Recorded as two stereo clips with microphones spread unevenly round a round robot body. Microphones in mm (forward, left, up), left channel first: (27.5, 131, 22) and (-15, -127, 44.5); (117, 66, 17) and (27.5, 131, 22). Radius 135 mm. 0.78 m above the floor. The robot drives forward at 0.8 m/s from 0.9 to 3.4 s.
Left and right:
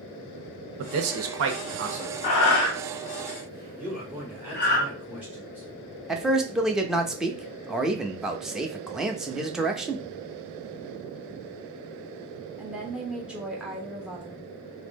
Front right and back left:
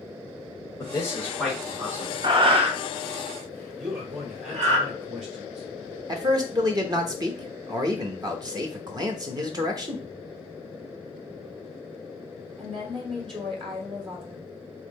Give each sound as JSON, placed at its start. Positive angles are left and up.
{"t": 0.8, "sound": "a man speaking", "azimuth_deg": -85, "distance_m": 0.8}
{"t": 2.2, "sound": "breathing", "azimuth_deg": 95, "distance_m": 0.9}
{"t": 3.8, "sound": "a man speaking", "azimuth_deg": 175, "distance_m": 2.5}
{"t": 6.1, "sound": "a man speaking", "azimuth_deg": 165, "distance_m": 0.7}
{"t": 12.6, "sound": "a woman speaking", "azimuth_deg": 170, "distance_m": 1.3}